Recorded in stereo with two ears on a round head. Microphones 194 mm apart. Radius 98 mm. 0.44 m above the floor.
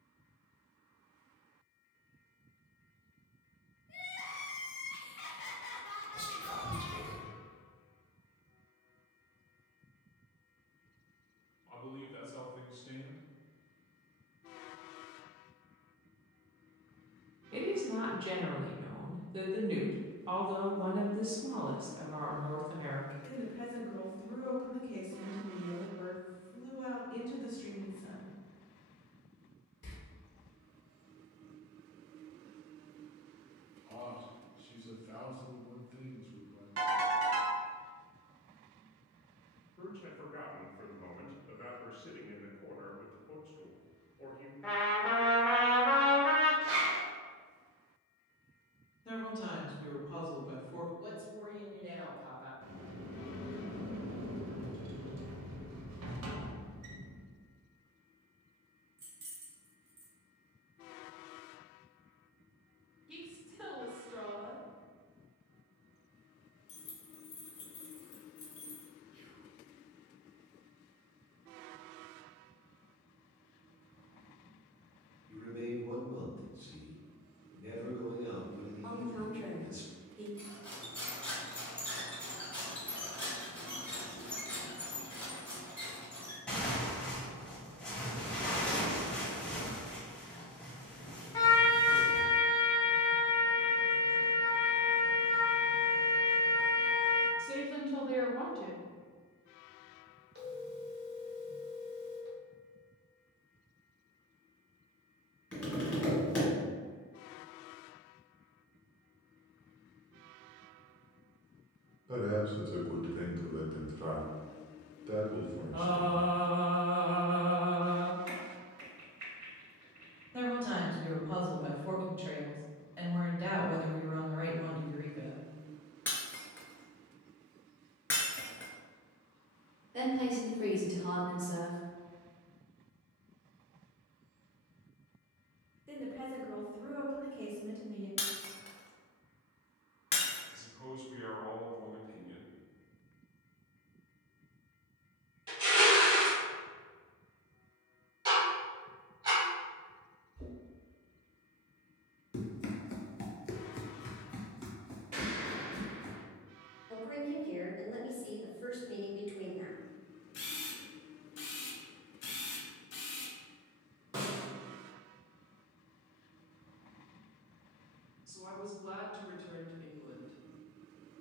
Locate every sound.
3.9 s crying: 55° left (ahead or behind), 0.5 m
6.1 s whispering: 10° right (ahead or behind), 1.5 m
11.7 s a man speaking: 30° left (ahead or behind), 1.3 m
17.5 s a woman speaking: 25° right (ahead or behind), 0.7 m
23.2 s a woman speaking: 40° left (ahead or behind), 1.2 m
29.8 s a door slam: 50° left (ahead or behind), 1.1 m
33.8 s a man speaking: 10° right (ahead or behind), 0.9 m
36.8 s a ringtone: 75° right (ahead or behind), 1.7 m
39.8 s a man speaking: 30° left (ahead or behind), 1.1 m
44.6 s a trumpet: 5° left (ahead or behind), 0.6 m
46.6 s a zipper: 60° right (ahead or behind), 0.9 m
49.0 s a woman speaking: 20° left (ahead or behind), 1.0 m
51.0 s a woman speaking: 40° right (ahead or behind), 1.3 m
52.6 s a sliding door: 75° right (ahead or behind), 0.6 m
59.0 s keys jangling: 45° right (ahead or behind), 1.0 m
63.1 s a woman speaking: 5° right (ahead or behind), 0.8 m
66.7 s keys jangling: 55° left (ahead or behind), 1.2 m
69.1 s whispering: 15° right (ahead or behind), 1.7 m
75.3 s a man speaking: 10° right (ahead or behind), 1.4 m
78.8 s a woman speaking: 5° right (ahead or behind), 1.0 m
80.4 s cutlery clinking: 5° left (ahead or behind), 1.4 m
86.5 s tearing paper: 5° left (ahead or behind), 1.8 m
91.3 s a trumpet: 20° left (ahead or behind), 0.5 m
97.4 s a woman speaking: 5° left (ahead or behind), 0.8 m
100.3 s a phone ringing: 45° right (ahead or behind), 1.1 m
105.5 s tapping: 5° left (ahead or behind), 2.0 m
112.1 s a man speaking: 20° right (ahead or behind), 0.9 m
115.7 s singing: 45° right (ahead or behind), 1.8 m
118.3 s a crack: 80° right, 1.7 m
120.3 s a woman speaking: 10° right (ahead or behind), 1.5 m
126.1 s breaking glass: 10° left (ahead or behind), 0.6 m
129.9 s a woman speaking: 35° right (ahead or behind), 1.5 m
135.9 s a woman speaking: 10° right (ahead or behind), 1.0 m
138.2 s breaking glass: 30° left (ahead or behind), 0.5 m
140.5 s a man speaking: 20° right (ahead or behind), 2.0 m
145.5 s crushing: 20° right (ahead or behind), 1.2 m
148.2 s ticking: 20° right (ahead or behind), 0.8 m
150.4 s knocking: 70° right (ahead or behind), 1.6 m
152.3 s running footsteps: 60° left (ahead or behind), 0.9 m; by 156.1 s 20° right (ahead or behind), 1.7 m
155.1 s an explosion: 35° right (ahead or behind), 1.6 m
156.9 s a woman speaking: 25° left (ahead or behind), 1.0 m
160.3 s a camera shutter: 50° left (ahead or behind), 0.7 m
164.1 s a snare drum: 15° right (ahead or behind), 1.0 m
168.3 s a woman speaking: 30° right (ahead or behind), 1.5 m